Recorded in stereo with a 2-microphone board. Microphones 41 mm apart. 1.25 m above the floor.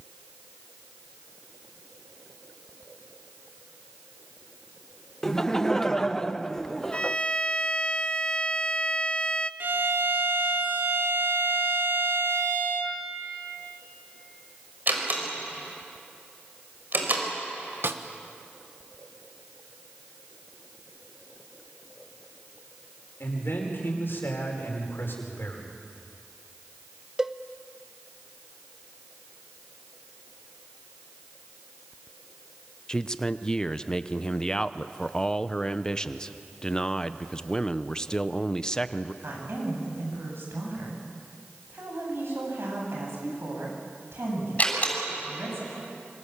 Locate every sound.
5.2 s laughter: 10° left (ahead or behind), 1.1 m
6.9 s a violin: 25° left (ahead or behind), 0.6 m
9.6 s a violin: 55° right (ahead or behind), 2.5 m
14.9 s a door slam: 50° right (ahead or behind), 4.5 m
17.8 s a snare drum: 65° right (ahead or behind), 1.2 m
23.2 s a man speaking: 60° left (ahead or behind), 5 m
27.2 s a cowbell: 10° right (ahead or behind), 0.6 m
32.9 s a man speaking: 20° left (ahead or behind), 0.8 m
39.2 s a woman speaking: 70° right (ahead or behind), 8 m
44.6 s a door slam: 35° left (ahead or behind), 6.5 m